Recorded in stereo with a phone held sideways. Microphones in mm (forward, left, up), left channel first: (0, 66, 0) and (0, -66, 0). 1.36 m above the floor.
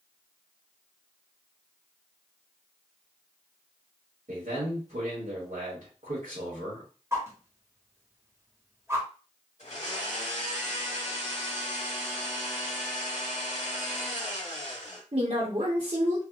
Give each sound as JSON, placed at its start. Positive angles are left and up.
{"t": 4.3, "sound": "a man speaking", "side_deg": -75, "distance_m": 1.2}
{"t": 7.1, "sound": "a whoosh", "side_deg": -20, "distance_m": 1.1}
{"t": 9.6, "sound": "a blender", "side_deg": 60, "distance_m": 1.6}
{"t": 15.1, "sound": "a woman speaking", "side_deg": -50, "distance_m": 0.8}